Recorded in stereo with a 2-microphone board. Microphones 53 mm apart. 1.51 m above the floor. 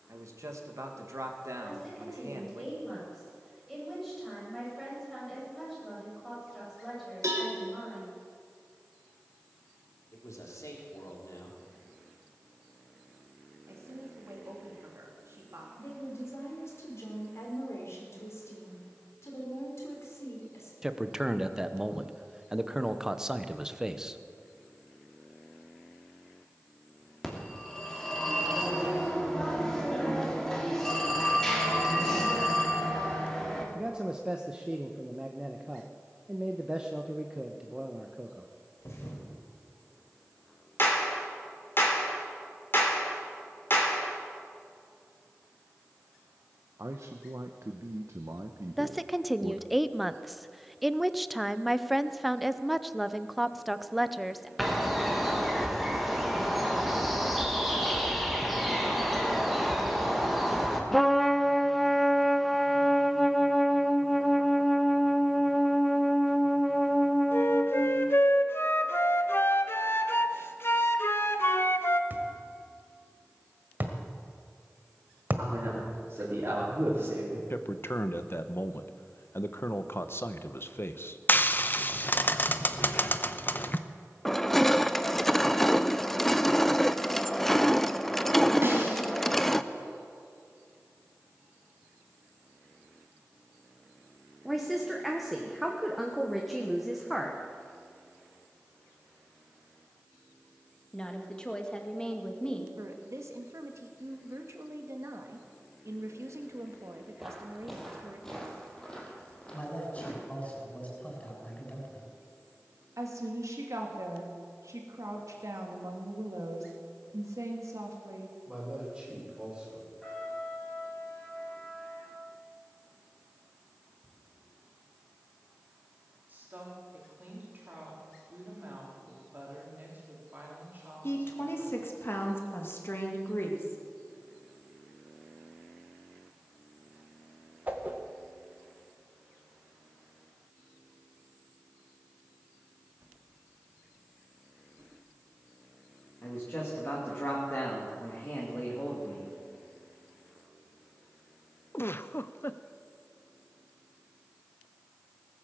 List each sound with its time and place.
0.1 s a man speaking: 75° right (ahead or behind), 2 m
1.6 s a woman speaking: centre (ahead or behind), 7.5 m
7.2 s a cowbell: 80° right, 3 m
10.1 s a man speaking: 75° left (ahead or behind), 3.5 m
13.7 s a woman speaking: 60° right (ahead or behind), 3.5 m
15.8 s a woman speaking: 60° left (ahead or behind), 5 m
20.8 s a man speaking: 10° right (ahead or behind), 0.9 m
27.2 s a phone ringing: 10° left (ahead or behind), 3 m
33.8 s a man speaking: 15° right (ahead or behind), 0.8 m
38.8 s a thud: 55° left (ahead or behind), 4 m
40.8 s a clap: 45° left (ahead or behind), 3.5 m
46.8 s a man speaking: 65° right (ahead or behind), 0.9 m
48.8 s a woman speaking: centre (ahead or behind), 0.6 m
54.6 s a bird: centre (ahead or behind), 1.9 m
60.9 s a trumpet: 5° left (ahead or behind), 0.5 m
67.3 s a flute: 45° left (ahead or behind), 0.9 m
72.1 s a thud: 40° right (ahead or behind), 1.6 m
75.4 s a man speaking: 55° right (ahead or behind), 4 m
77.5 s a man speaking: 50° left (ahead or behind), 0.9 m
81.3 s frying: 40° left (ahead or behind), 0.7 m
84.2 s crushing: 5° left (ahead or behind), 0.5 m
88.6 s a snare drum: 50° right (ahead or behind), 3 m
94.5 s a woman speaking: centre (ahead or behind), 1.3 m
100.9 s a woman speaking: 15° left (ahead or behind), 2.0 m
102.8 s a woman speaking: 65° right (ahead or behind), 1.8 m
107.2 s footsteps: 5° right (ahead or behind), 3 m; by 110.5 s 25° left (ahead or behind), 4 m
109.5 s a man speaking: 25° left (ahead or behind), 6 m
113.0 s a woman speaking: 85° right, 2.5 m
118.5 s a man speaking: 15° right (ahead or behind), 6 m
120.0 s a trumpet: 10° left (ahead or behind), 8 m
124.0 s ticking: 15° left (ahead or behind), 5.5 m
126.3 s a woman speaking: 40° right (ahead or behind), 4 m
131.0 s a woman speaking: 50° left (ahead or behind), 2 m
137.7 s a whoosh: 35° right (ahead or behind), 1.5 m
143.0 s a whoosh: 65° right (ahead or behind), 3 m
146.2 s a man speaking: 40° left (ahead or behind), 2.5 m
151.7 s a giggle: 45° left (ahead or behind), 0.5 m